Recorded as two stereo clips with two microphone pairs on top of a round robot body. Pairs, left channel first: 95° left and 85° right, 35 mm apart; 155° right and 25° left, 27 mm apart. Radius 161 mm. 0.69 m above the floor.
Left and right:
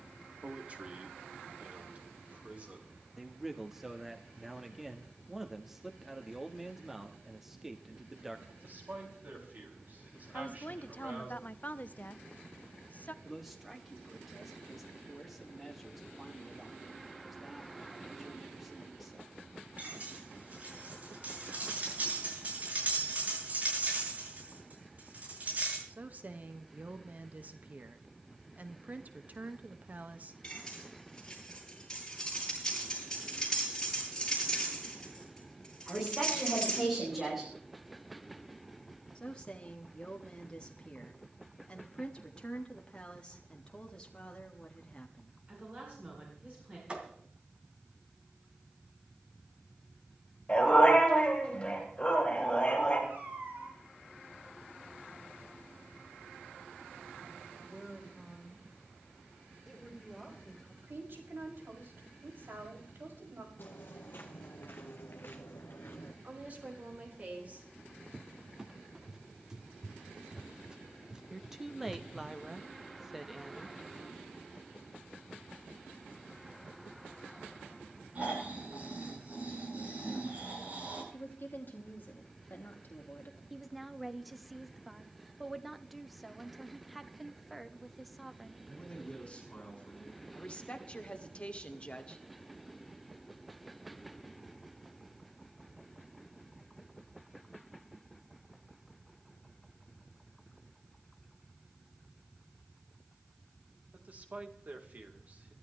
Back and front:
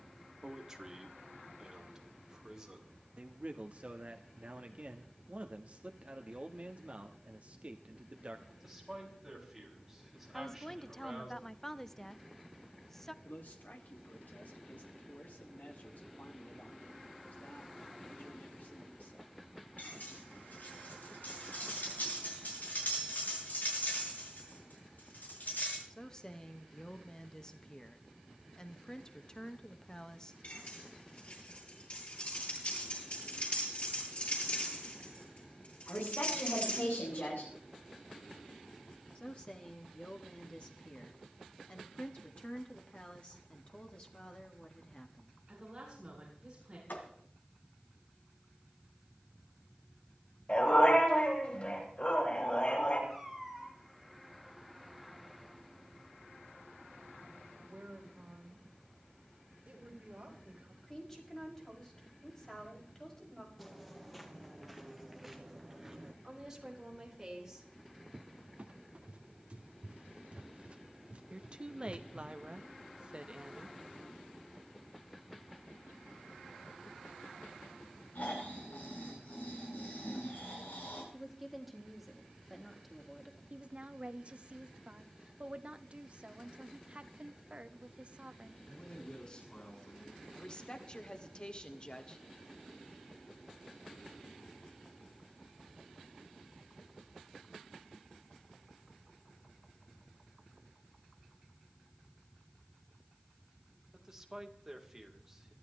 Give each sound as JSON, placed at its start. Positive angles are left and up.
{"t": 0.4, "sound": "a man speaking", "azimuth_deg": -40, "distance_m": 2.0}
{"t": 3.2, "sound": "a man speaking", "azimuth_deg": -5, "distance_m": 1.3}
{"t": 8.5, "sound": "a man speaking", "azimuth_deg": -55, "distance_m": 6.0}
{"t": 10.3, "sound": "a woman speaking", "azimuth_deg": 125, "distance_m": 1.0}
{"t": 13.2, "sound": "a man speaking", "azimuth_deg": -175, "distance_m": 2.5}
{"t": 19.8, "sound": "cutlery clinking", "azimuth_deg": -135, "distance_m": 8.0}
{"t": 25.9, "sound": "a woman speaking", "azimuth_deg": -90, "distance_m": 1.4}
{"t": 30.4, "sound": "cutlery clinking", "azimuth_deg": 165, "distance_m": 9.0}
{"t": 35.9, "sound": "a woman speaking", "azimuth_deg": -165, "distance_m": 9.0}
{"t": 39.1, "sound": "a woman speaking", "azimuth_deg": 155, "distance_m": 1.8}
{"t": 45.5, "sound": "a woman speaking", "azimuth_deg": -35, "distance_m": 8.5}
{"t": 46.9, "sound": "a thud", "azimuth_deg": -145, "distance_m": 2.5}
{"t": 50.5, "sound": "a dog barking", "azimuth_deg": 155, "distance_m": 8.0}
{"t": 53.1, "sound": "a cat meowing", "azimuth_deg": -70, "distance_m": 5.0}
{"t": 57.6, "sound": "a woman speaking", "azimuth_deg": 0, "distance_m": 4.0}
{"t": 60.8, "sound": "a woman speaking", "azimuth_deg": -80, "distance_m": 6.0}
{"t": 63.6, "sound": "footsteps", "azimuth_deg": 120, "distance_m": 1.9}
{"t": 66.2, "sound": "a woman speaking", "azimuth_deg": -45, "distance_m": 4.0}
{"t": 68.1, "sound": "a cupboard door", "azimuth_deg": -15, "distance_m": 1.6}
{"t": 71.3, "sound": "a woman speaking", "azimuth_deg": -10, "distance_m": 1.1}
{"t": 78.2, "sound": "snoring", "azimuth_deg": -135, "distance_m": 9.5}
{"t": 81.1, "sound": "a woman speaking", "azimuth_deg": 110, "distance_m": 2.0}
{"t": 83.5, "sound": "a woman speaking", "azimuth_deg": 0, "distance_m": 1.4}
{"t": 88.7, "sound": "a man speaking", "azimuth_deg": 150, "distance_m": 7.0}
{"t": 90.3, "sound": "a woman speaking", "azimuth_deg": 145, "distance_m": 2.0}
{"t": 103.9, "sound": "a man speaking", "azimuth_deg": -45, "distance_m": 3.0}